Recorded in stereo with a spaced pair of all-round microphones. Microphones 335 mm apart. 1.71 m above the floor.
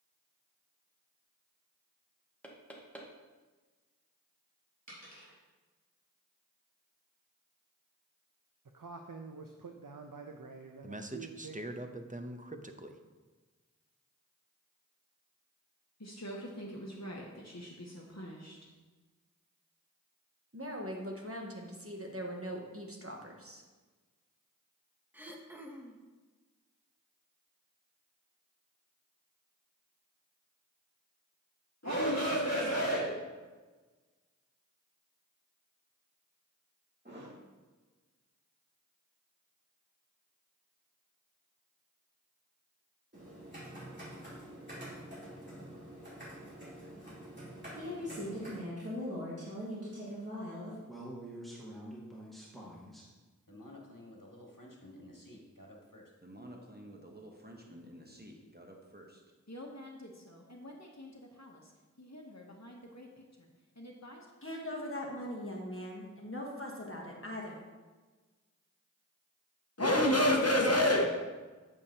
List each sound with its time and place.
2.4 s knocking: 5° left (ahead or behind), 1.0 m
4.9 s a dropped coin: 60° right (ahead or behind), 3.5 m
8.7 s a man speaking: 80° right, 0.5 m
10.8 s a man speaking: 25° right (ahead or behind), 0.6 m
16.0 s a woman speaking: 55° left (ahead or behind), 0.9 m
20.5 s a woman speaking: 45° right (ahead or behind), 1.1 m
25.1 s throat clearing: 5° right (ahead or behind), 0.7 m
31.8 s a shout: 55° left (ahead or behind), 1.6 m
37.0 s a thud: 35° right (ahead or behind), 1.9 m
43.1 s typing on a keyboard: 35° right (ahead or behind), 3 m
47.8 s a woman speaking: 45° right (ahead or behind), 1.6 m
50.9 s a man speaking: centre (ahead or behind), 1.2 m
53.5 s a man speaking: 80° left, 1.5 m
56.2 s a man speaking: 30° right (ahead or behind), 0.8 m
59.5 s a woman speaking: 55° left (ahead or behind), 0.8 m
64.4 s a woman speaking: 40° left (ahead or behind), 1.2 m
69.8 s a shout: 50° left (ahead or behind), 0.9 m